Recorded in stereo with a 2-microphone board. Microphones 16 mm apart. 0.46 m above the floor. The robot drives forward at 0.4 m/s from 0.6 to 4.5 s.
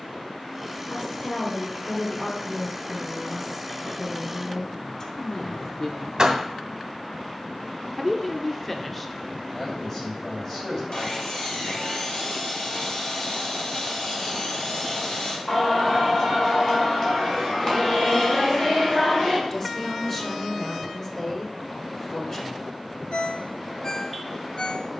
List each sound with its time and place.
0.9 s a woman speaking: 55° left (ahead or behind), 1.8 m
2.4 s a woman speaking: 5° left (ahead or behind), 4 m
4.8 s a man speaking: 30° left (ahead or behind), 0.8 m
6.2 s a door slam: 50° right (ahead or behind), 1.0 m
8.0 s a woman speaking: 5° left (ahead or behind), 0.7 m
9.5 s a man speaking: 10° left (ahead or behind), 3 m
10.9 s sawing: 60° left (ahead or behind), 3 m
15.5 s singing: 25° left (ahead or behind), 3 m
19.5 s a woman speaking: 30° left (ahead or behind), 1.4 m
23.1 s a ringtone: 60° left (ahead or behind), 0.5 m